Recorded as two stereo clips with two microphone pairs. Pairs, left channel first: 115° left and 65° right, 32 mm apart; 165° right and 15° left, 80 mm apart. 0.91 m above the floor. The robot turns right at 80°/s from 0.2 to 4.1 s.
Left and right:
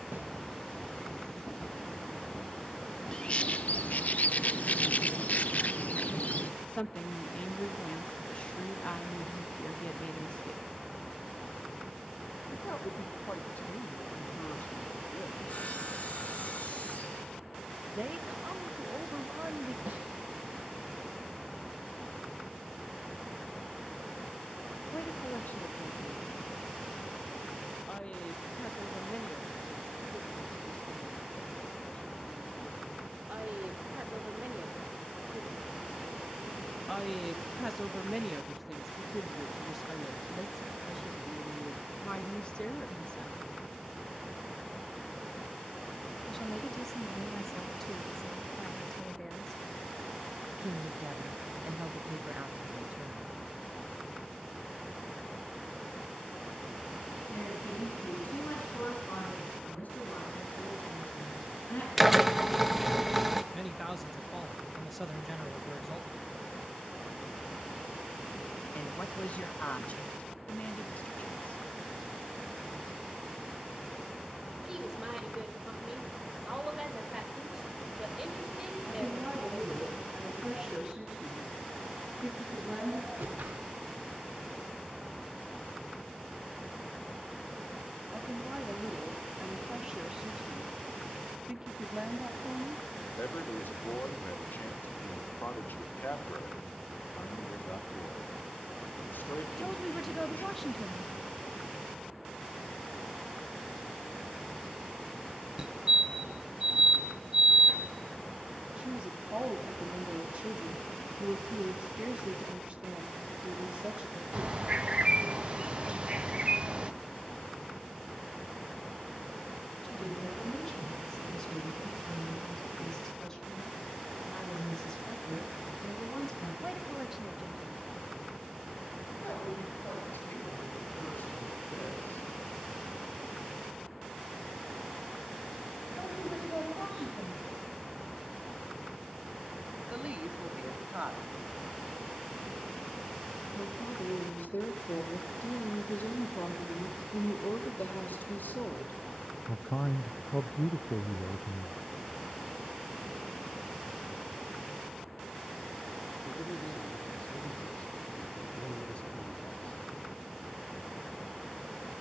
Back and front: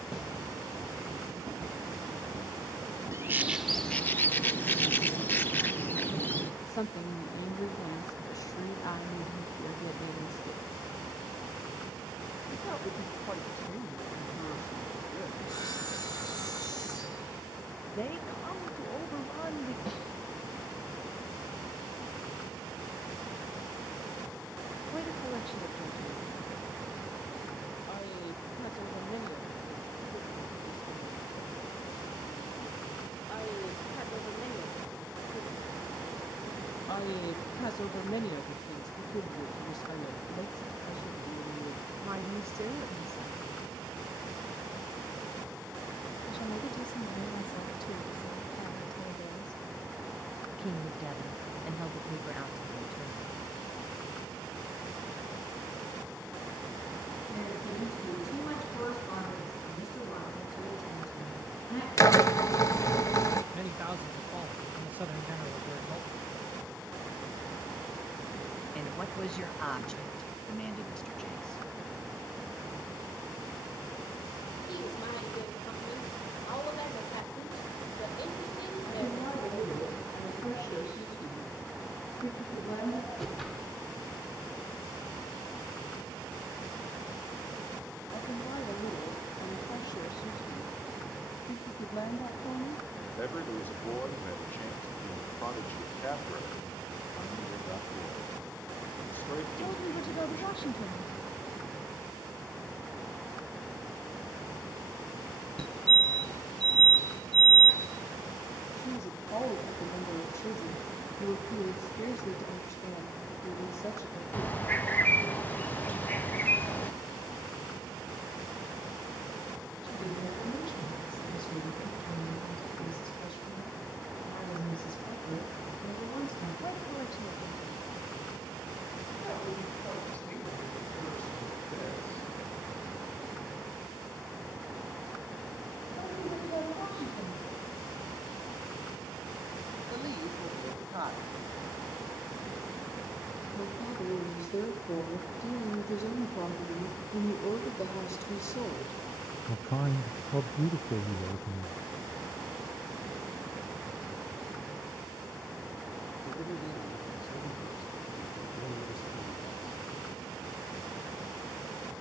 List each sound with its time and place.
0.1 s a snare drum: 70° right, 5.5 m; by 0.2 s 65° right, 5.5 m
3.1 s a bird: 55° left, 0.6 m; by 6.5 s 135° left, 0.6 m
6.6 s a woman speaking: 165° left, 1.0 m
12.5 s a woman speaking: 135° left, 1.2 m
15.4 s sawing: 160° left, 3 m
17.9 s a woman speaking: 105° right, 0.8 m
19.9 s a snare drum: 75° right, 4.5 m
24.9 s a woman speaking: 100° left, 1.0 m
27.9 s a woman speaking: 170° left, 0.9 m
33.3 s a woman speaking: 95° right, 2 m
36.9 s a woman speaking: 150° right, 1.3 m
42.0 s a woman speaking: 65° left, 0.7 m
46.3 s a woman speaking: 165° right, 1.5 m
50.5 s a woman speaking: 60° right, 0.6 m
57.3 s a woman speaking: 155° left, 9 m
62.0 s a drill: 145° right, 1.1 m
63.5 s a man speaking: 35° left, 0.8 m
68.7 s a man speaking: 115° left, 1.2 m
74.6 s a woman speaking: 135° right, 4 m
78.8 s a woman speaking: 125° right, 9 m
83.2 s a whoosh: 75° right, 2 m
88.1 s a woman speaking: 130° right, 1.6 m
93.0 s a man speaking: 130° left, 1.8 m
99.6 s a woman speaking: 155° right, 1.0 m
105.6 s a fire alarm: 100° right, 1.4 m
108.8 s a woman speaking: 115° right, 2.5 m
114.3 s a bird: 105° right, 0.7 m
119.8 s a woman speaking: 165° right, 8.5 m
126.6 s a woman speaking: 135° right, 1.4 m
129.1 s a woman speaking: 130° left, 7 m
135.9 s a woman speaking: 175° right, 5.5 m
139.9 s a woman speaking: 15° right, 2 m
143.6 s a woman speaking: 145° left, 3.5 m
149.5 s a man speaking: 160° left, 0.5 m
156.2 s a man speaking: 170° left, 2.5 m